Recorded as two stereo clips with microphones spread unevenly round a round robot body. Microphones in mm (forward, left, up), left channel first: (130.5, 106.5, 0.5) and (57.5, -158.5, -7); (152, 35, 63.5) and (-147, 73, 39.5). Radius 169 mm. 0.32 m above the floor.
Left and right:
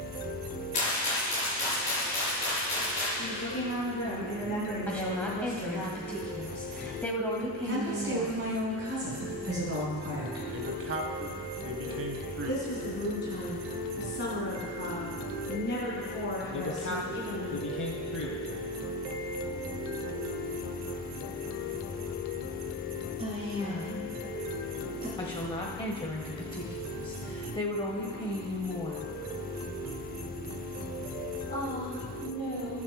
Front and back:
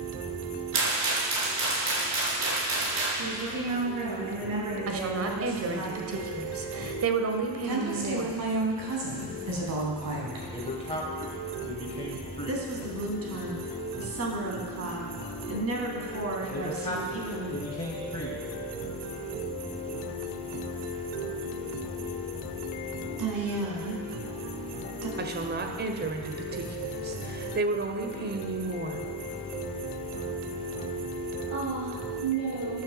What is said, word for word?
I shall not enter into particulars. They would only be... I would stay with my own cousin, Isabel inquired. They were captured. They became free. This was the boom time, the summer of the cloud, but never before had I stopped even... They became free. Diana... I shall not enter into particulars. They would only pain you more. Oh, no.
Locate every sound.
0.7 s a rattle: 145° left, 5.5 m
3.2 s a woman speaking: 145° left, 5 m
4.9 s a woman speaking: 160° left, 1.6 m
7.6 s a woman speaking: 160° right, 3.5 m
10.5 s a man speaking: 80° right, 1.9 m
12.5 s a woman speaking: 135° left, 3 m
16.5 s a man speaking: 60° left, 2.5 m
23.2 s a woman speaking: straight behind, 3.5 m
25.2 s a woman speaking: 145° left, 1.4 m
31.5 s a woman speaking: 140° left, 5.5 m